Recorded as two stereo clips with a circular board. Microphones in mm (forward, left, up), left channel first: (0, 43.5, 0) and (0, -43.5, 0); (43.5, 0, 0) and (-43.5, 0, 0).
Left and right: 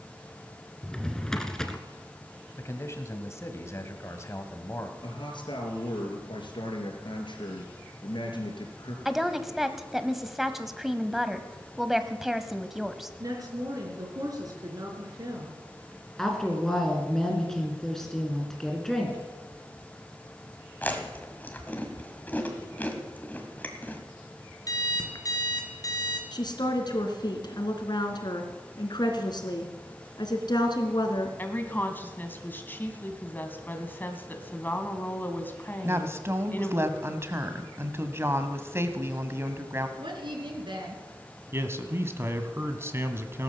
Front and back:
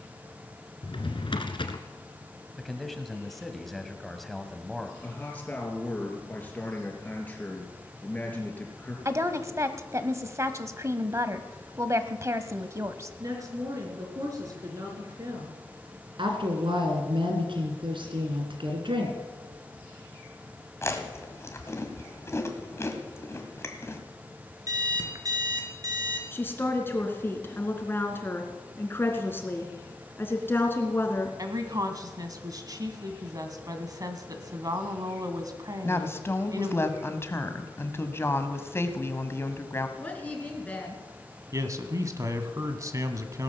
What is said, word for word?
The conditions in the cities as regards health and morals. A hostile word by starting a contrary, imaginative purpose. I don't expect that Missus Satchel's cream and butter will bear comparison with yours. Next morning, the horses could not be found. After a while, the man became thirsty enough to get a drink. She started to her feet and looked around her incredulously, as if doubting whether every consciousness was chiefly possessed by the sense that Savonarola was praying. Not a stone was left unturned until John was safely on the underground. One evening then. Yes, at least I have heard Sam's account.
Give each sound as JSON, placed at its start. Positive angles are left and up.
{"t": 0.8, "sound": "a drawer", "azimuth_deg": 10, "distance_m": 1.4}
{"t": 2.6, "sound": "a man speaking", "azimuth_deg": 85, "distance_m": 1.6}
{"t": 5.0, "sound": "a man speaking", "azimuth_deg": 70, "distance_m": 3.5}
{"t": 9.1, "sound": "a woman speaking", "azimuth_deg": -175, "distance_m": 1.0}
{"t": 13.2, "sound": "a woman speaking", "azimuth_deg": -130, "distance_m": 4.5}
{"t": 16.2, "sound": "a woman speaking", "azimuth_deg": 175, "distance_m": 3.0}
{"t": 20.8, "sound": "chewing", "azimuth_deg": 35, "distance_m": 1.8}
{"t": 24.7, "sound": "an alarm clock", "azimuth_deg": 135, "distance_m": 2.5}
{"t": 26.3, "sound": "a woman speaking", "azimuth_deg": 65, "distance_m": 2.5}
{"t": 31.4, "sound": "a woman speaking", "azimuth_deg": 150, "distance_m": 1.9}
{"t": 35.8, "sound": "a woman speaking", "azimuth_deg": -45, "distance_m": 1.5}
{"t": 40.0, "sound": "a woman speaking", "azimuth_deg": -70, "distance_m": 3.5}
{"t": 41.5, "sound": "a man speaking", "azimuth_deg": -140, "distance_m": 1.6}